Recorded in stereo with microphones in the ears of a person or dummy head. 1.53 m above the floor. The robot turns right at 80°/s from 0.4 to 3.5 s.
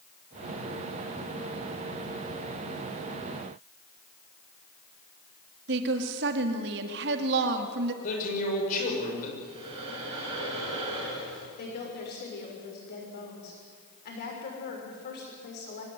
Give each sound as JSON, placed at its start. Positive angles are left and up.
{"t": 5.7, "sound": "a woman speaking", "side_deg": -60, "distance_m": 2.0}
{"t": 8.0, "sound": "a man speaking", "side_deg": 45, "distance_m": 6.5}
{"t": 9.4, "sound": "breathing", "side_deg": -30, "distance_m": 9.0}
{"t": 11.6, "sound": "a woman speaking", "side_deg": 50, "distance_m": 6.0}